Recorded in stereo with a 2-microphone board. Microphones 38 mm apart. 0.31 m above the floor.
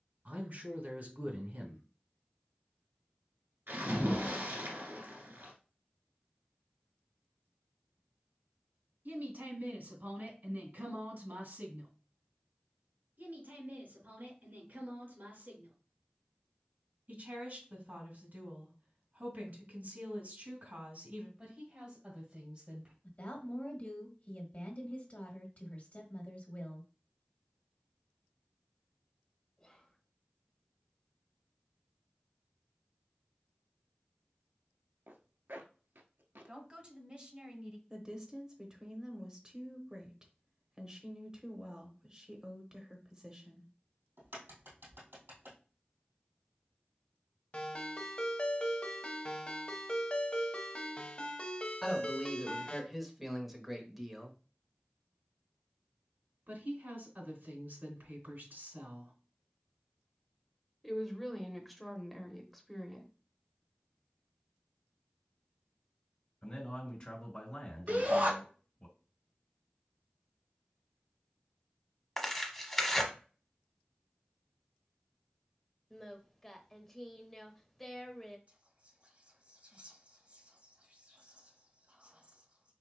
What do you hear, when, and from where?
0.2 s a man speaking: 50° right (ahead or behind), 1.9 m
3.7 s a splash: 75° right (ahead or behind), 1.8 m
9.1 s a woman speaking: 60° right (ahead or behind), 2 m
13.2 s a woman speaking: 60° right (ahead or behind), 3 m
17.1 s a woman speaking: 50° right (ahead or behind), 2 m
21.4 s a woman speaking: 30° right (ahead or behind), 1.6 m
23.0 s a woman speaking: 45° left (ahead or behind), 1.3 m
29.6 s whispering: 20° left (ahead or behind), 0.9 m
35.1 s a zipper: 85° right, 0.8 m
36.5 s a woman speaking: 30° right (ahead or behind), 1.2 m
37.9 s a woman speaking: 20° right (ahead or behind), 0.9 m
44.2 s a crack: 90° right, 2.5 m
47.5 s a ringtone: 35° left (ahead or behind), 1.0 m
51.8 s a man speaking: 5° right (ahead or behind), 0.8 m
56.5 s a woman speaking: 65° right (ahead or behind), 2.5 m
60.8 s a woman speaking: centre (ahead or behind), 0.8 m
66.4 s a man speaking: 35° left (ahead or behind), 2 m
67.9 s a shout: 55° right (ahead or behind), 3 m
72.2 s tearing paper: 5° left (ahead or behind), 0.9 m
75.9 s singing: 5° left (ahead or behind), 0.7 m
78.5 s whispering: 45° right (ahead or behind), 1.4 m